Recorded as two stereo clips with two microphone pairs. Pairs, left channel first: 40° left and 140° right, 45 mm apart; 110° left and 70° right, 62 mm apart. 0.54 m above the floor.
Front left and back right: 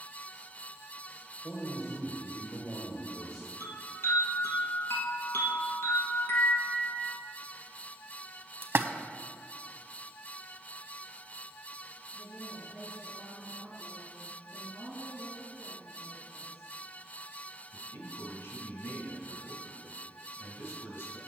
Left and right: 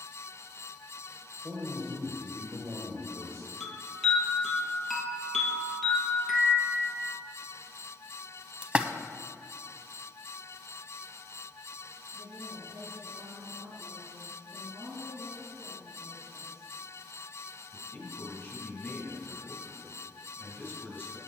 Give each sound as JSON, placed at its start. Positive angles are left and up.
{"t": 1.4, "sound": "a man speaking", "azimuth_deg": -50, "distance_m": 2.0}
{"t": 3.6, "sound": "a chime", "azimuth_deg": 30, "distance_m": 2.0}
{"t": 8.6, "sound": "a splash", "azimuth_deg": -135, "distance_m": 0.6}
{"t": 12.1, "sound": "a woman speaking", "azimuth_deg": -75, "distance_m": 4.0}
{"t": 17.7, "sound": "a man speaking", "azimuth_deg": 55, "distance_m": 3.0}